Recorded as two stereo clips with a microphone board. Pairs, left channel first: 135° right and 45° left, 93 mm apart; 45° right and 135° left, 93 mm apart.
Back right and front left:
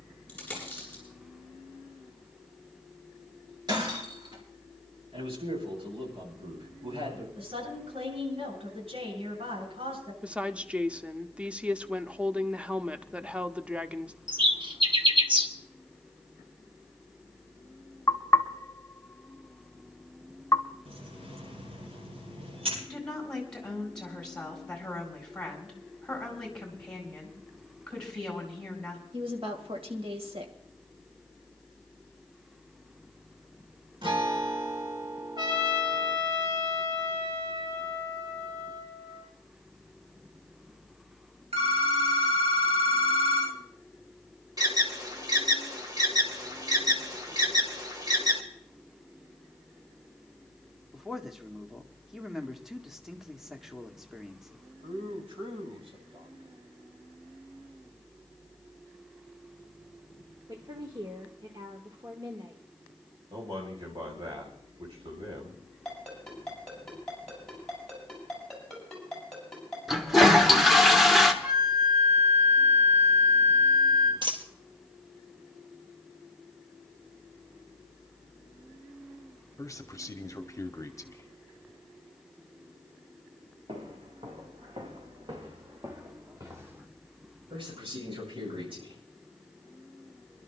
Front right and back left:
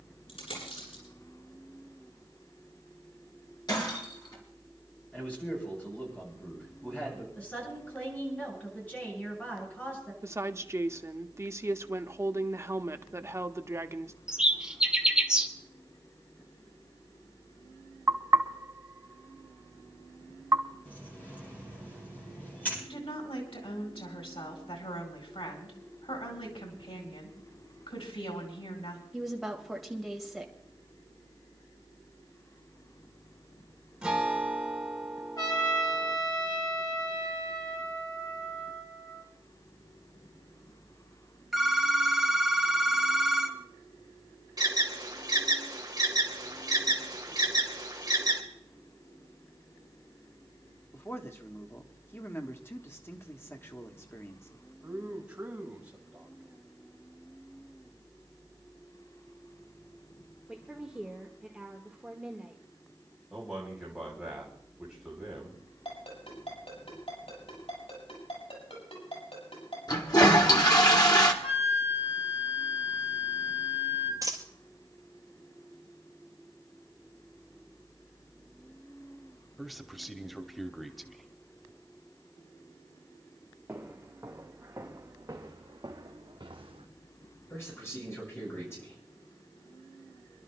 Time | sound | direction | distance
0.3 | a dropped coin | 55° right | 8 m
3.7 | breaking glass | straight ahead | 3.5 m
5.1 | a man speaking | 30° left | 7 m
7.3 | a woman speaking | 30° left | 8 m
10.2 | a woman speaking | 110° left | 0.7 m
14.3 | a bird | 55° left | 1.3 m
18.1 | knocking | straight behind | 0.8 m
20.9 | keys jangling | 30° left | 9.5 m
22.9 | a woman speaking | 50° right | 4 m
29.1 | a woman speaking | 45° left | 2.5 m
34.0 | a guitar | 55° left | 1.6 m
35.4 | a trumpet | 5° left | 7 m
41.5 | a phone ringing | 45° left | 2 m
44.6 | an alarm | 90° left | 1.9 m
50.9 | a man speaking | 35° right | 1.1 m
54.8 | a man speaking | 60° left | 4 m
60.5 | a woman speaking | 55° left | 1.2 m
63.3 | a man speaking | 50° left | 3 m
65.8 | a ringtone | 50° right | 7.5 m
69.9 | a toilet flushing | 40° right | 1.5 m
71.4 | a flute | 35° right | 1.5 m
74.2 | a dropped coin | 80° left | 1.6 m
79.6 | a man speaking | 135° right | 1.0 m
83.7 | footsteps | 65° left | 3.5 m
87.5 | a man speaking | 20° left | 6 m